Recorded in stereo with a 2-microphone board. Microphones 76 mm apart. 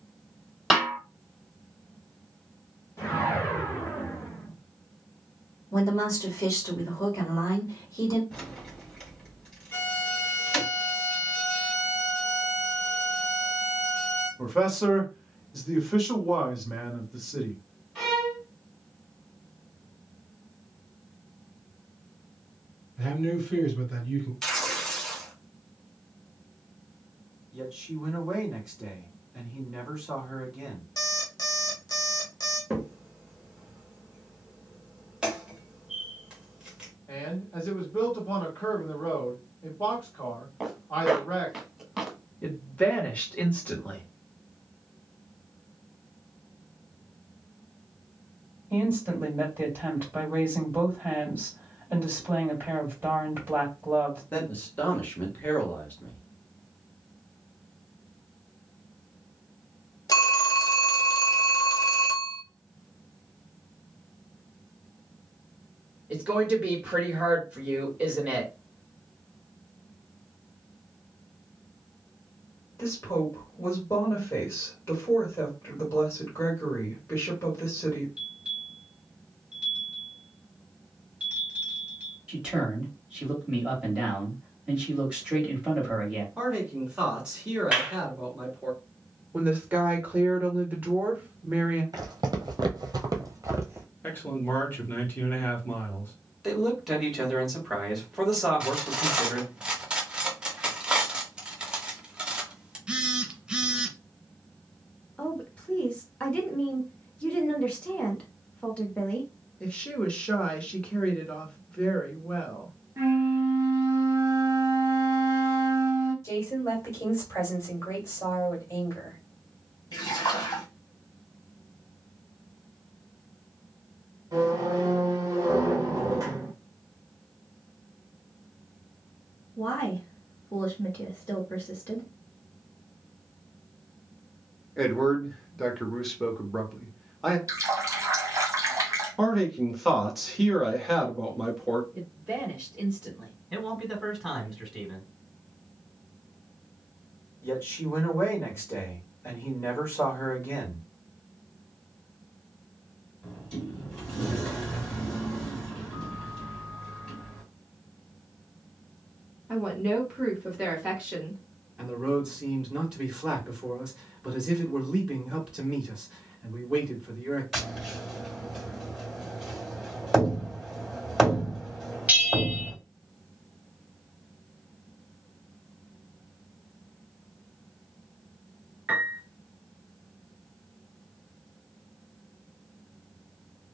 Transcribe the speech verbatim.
When the master fished with a hook and line, he didn't Professor is the official wise man of the city. I have no fears but that you can... Yet she went away next day, and he never saw her again. And, as it was built upon a curve in the road, a boxcar, either wrecked... It vanished instantly. He instantly met the attempt by raising both hands and displaying a pair of darned black gloves. That astonishment paralyzed me. It's going to be pretty hard for you, isn't it? This pope was Boniface, the fourth after the Blessed Gregory, bishop of the city. She turned, she looked me up and down, then she looked straight in front of her again. Heart-aching thoughts here I had about my poor... When the sky cleared, only the dwarf, Marian... Excellent march of nineteen and a half miles. They looked at each other in surprise, for the sawhorse was considered... Oh, but please, I didn't mean... You didn't understand, faltered Billy. If she was shy, she carried it off very well. Jason left the king's presence in great sorrow and anger. Why? Foolish Matthias still persisted. Edward, Doctor Roos spoke abruptly. I... Heart-aching thoughts here I had about my poor... It vanished instantly. It won't be the first time, Mister Stephen. Yet she went away next day, and he never saw her again. I want no proof of their affection. And the road seemed not to be flat before us, but as if it were leaping up to meet us, and we waited for the earth.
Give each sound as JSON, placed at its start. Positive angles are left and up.
{"t": 0.7, "sound": "a snare drum", "side_deg": -10, "distance_m": 2.0}
{"t": 3.0, "sound": "a whoosh", "side_deg": 40, "distance_m": 1.4}
{"t": 5.7, "sound": "a woman speaking", "side_deg": 45, "distance_m": 1.3}
{"t": 8.3, "sound": "keys jangling", "side_deg": 5, "distance_m": 1.6}
{"t": 9.7, "sound": "a violin", "side_deg": 25, "distance_m": 1.0}
{"t": 14.4, "sound": "a man speaking", "side_deg": 0, "distance_m": 1.0}
{"t": 17.9, "sound": "a violin", "side_deg": 0, "distance_m": 1.8}
{"t": 23.0, "sound": "a man speaking", "side_deg": -10, "distance_m": 2.0}
{"t": 24.4, "sound": "tearing paper", "side_deg": 5, "distance_m": 0.8}
{"t": 27.5, "sound": "a man speaking", "side_deg": -10, "distance_m": 1.3}
{"t": 31.0, "sound": "an alarm clock", "side_deg": 55, "distance_m": 1.0}
{"t": 32.7, "sound": "a crack", "side_deg": -15, "distance_m": 1.1}
{"t": 37.1, "sound": "a man speaking", "side_deg": 20, "distance_m": 1.3}
{"t": 40.6, "sound": "a zipper", "side_deg": -5, "distance_m": 0.6}
{"t": 42.4, "sound": "a woman speaking", "side_deg": 20, "distance_m": 1.0}
{"t": 48.7, "sound": "a woman speaking", "side_deg": -30, "distance_m": 1.8}
{"t": 54.3, "sound": "a man speaking", "side_deg": 25, "distance_m": 1.0}
{"t": 60.1, "sound": "a phone ringing", "side_deg": 50, "distance_m": 0.6}
{"t": 66.1, "sound": "a woman speaking", "side_deg": -20, "distance_m": 1.2}
{"t": 72.8, "sound": "a woman speaking", "side_deg": 35, "distance_m": 1.3}
{"t": 78.2, "sound": "a bell", "side_deg": -15, "distance_m": 2.0}
{"t": 82.3, "sound": "a man speaking", "side_deg": -15, "distance_m": 1.3}
{"t": 86.4, "sound": "a man speaking", "side_deg": -15, "distance_m": 1.5}
{"t": 87.7, "sound": "a clap", "side_deg": -10, "distance_m": 1.9}
{"t": 89.3, "sound": "a woman speaking", "side_deg": -25, "distance_m": 0.9}
{"t": 91.9, "sound": "footsteps", "side_deg": -60, "distance_m": 1.1}
{"t": 94.0, "sound": "a man speaking", "side_deg": 25, "distance_m": 0.9}
{"t": 96.4, "sound": "a man speaking", "side_deg": -5, "distance_m": 1.4}
{"t": 98.6, "sound": "cutlery clinking", "side_deg": -15, "distance_m": 0.6}
{"t": 102.9, "sound": "a phone buzzing", "side_deg": -15, "distance_m": 0.5}
{"t": 105.2, "sound": "a woman speaking", "side_deg": 15, "distance_m": 0.8}
{"t": 109.6, "sound": "a woman speaking", "side_deg": 15, "distance_m": 0.8}
{"t": 113.0, "sound": "a flute", "side_deg": -35, "distance_m": 0.9}
{"t": 116.2, "sound": "a woman speaking", "side_deg": 40, "distance_m": 1.6}
{"t": 119.9, "sound": "a splash", "side_deg": 70, "distance_m": 1.0}
{"t": 124.3, "sound": "a squeak", "side_deg": -50, "distance_m": 1.1}
{"t": 129.6, "sound": "a woman speaking", "side_deg": 25, "distance_m": 0.8}
{"t": 134.8, "sound": "a man speaking", "side_deg": 0, "distance_m": 0.8}
{"t": 137.5, "sound": "a running tap", "side_deg": -45, "distance_m": 1.0}
{"t": 139.2, "sound": "a man speaking", "side_deg": -5, "distance_m": 0.8}
{"t": 141.9, "sound": "a woman speaking", "side_deg": -20, "distance_m": 1.7}
{"t": 143.5, "sound": "a man speaking", "side_deg": 5, "distance_m": 1.8}
{"t": 147.4, "sound": "a man speaking", "side_deg": 35, "distance_m": 1.4}
{"t": 153.2, "sound": "a sliding door", "side_deg": 10, "distance_m": 1.8}
{"t": 159.5, "sound": "a woman speaking", "side_deg": -15, "distance_m": 1.1}
{"t": 161.8, "sound": "a man speaking", "side_deg": -15, "distance_m": 1.7}
{"t": 167.5, "sound": "tapping", "side_deg": -10, "distance_m": 1.9}
{"t": 172.1, "sound": "a bell", "side_deg": -20, "distance_m": 0.7}
{"t": 178.9, "sound": "a piano", "side_deg": -25, "distance_m": 1.4}